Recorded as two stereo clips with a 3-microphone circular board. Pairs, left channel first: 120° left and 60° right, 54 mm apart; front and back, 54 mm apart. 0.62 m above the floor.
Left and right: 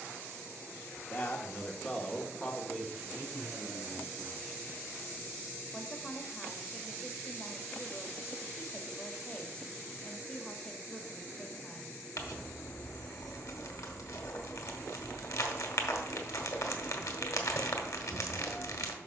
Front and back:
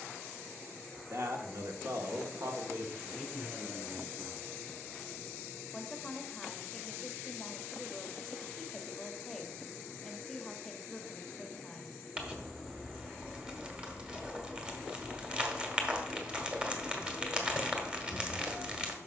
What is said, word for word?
That, another fellow, probably eighteen ninety-nine. Once upon a time, it was just two nice city girls who took two physical escapes, and see how things look in the springtime.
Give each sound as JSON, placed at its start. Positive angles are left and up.
{"t": 0.9, "sound": "a man speaking", "azimuth_deg": 155, "distance_m": 1.1}
{"t": 3.0, "sound": "a man speaking", "azimuth_deg": -70, "distance_m": 3.0}
{"t": 5.7, "sound": "a woman speaking", "azimuth_deg": 80, "distance_m": 1.1}
{"t": 12.2, "sound": "crumpling", "azimuth_deg": 110, "distance_m": 1.3}